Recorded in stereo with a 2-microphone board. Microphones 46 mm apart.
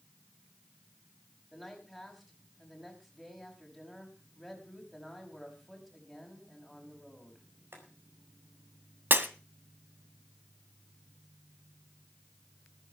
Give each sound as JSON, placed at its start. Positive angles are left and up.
{"t": 1.5, "sound": "a man speaking", "side_deg": 0, "distance_m": 5.5}
{"t": 7.7, "sound": "boiling", "side_deg": -60, "distance_m": 4.5}
{"t": 9.1, "sound": "breaking glass", "side_deg": -50, "distance_m": 1.1}